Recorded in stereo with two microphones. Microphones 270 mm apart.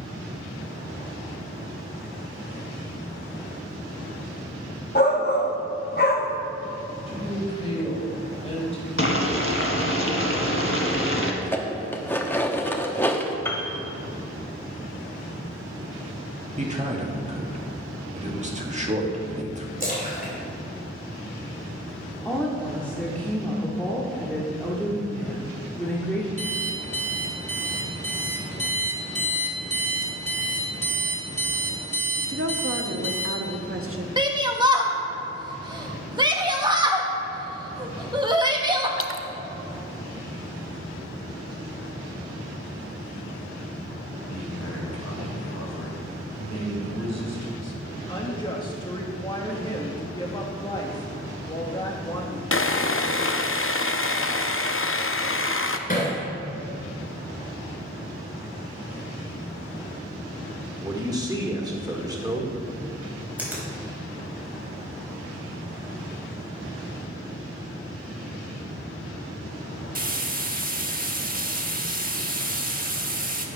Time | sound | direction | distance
5.0 | a shout | 40° left (ahead or behind) | 1.3 m
7.1 | a woman speaking | 20° left (ahead or behind) | 4.5 m
9.0 | boiling | 50° left (ahead or behind) | 1.3 m
11.4 | dishes clattering | 5° left (ahead or behind) | 0.9 m
13.4 | a piano | 10° left (ahead or behind) | 1.3 m
16.6 | a man speaking | 25° right (ahead or behind) | 1.6 m
19.8 | a splash | 30° left (ahead or behind) | 4 m
22.2 | a woman speaking | 5° left (ahead or behind) | 1.5 m
26.4 | an alarm clock | 30° right (ahead or behind) | 2 m
32.3 | a woman speaking | 55° right (ahead or behind) | 1.2 m
34.2 | a shout | 15° right (ahead or behind) | 1.3 m
39.0 | a splash | 55° left (ahead or behind) | 0.5 m
44.3 | a man speaking | 70° left (ahead or behind) | 3 m
48.1 | a woman speaking | 15° left (ahead or behind) | 1.0 m
52.5 | sawing | 50° left (ahead or behind) | 0.6 m
55.9 | hammering | 30° left (ahead or behind) | 2.5 m
60.8 | a man speaking | 15° right (ahead or behind) | 2.0 m
63.4 | a finger snap | 5° right (ahead or behind) | 3.5 m
70.0 | frying | 30° right (ahead or behind) | 0.9 m